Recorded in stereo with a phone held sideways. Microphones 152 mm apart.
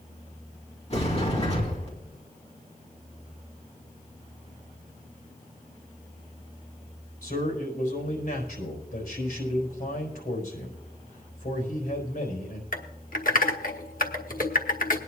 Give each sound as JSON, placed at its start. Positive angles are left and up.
{"t": 0.9, "sound": "a sliding door", "side_deg": 45, "distance_m": 3.0}
{"t": 7.2, "sound": "a man speaking", "side_deg": 75, "distance_m": 4.0}
{"t": 12.7, "sound": "typing on a keyboard", "side_deg": 70, "distance_m": 1.1}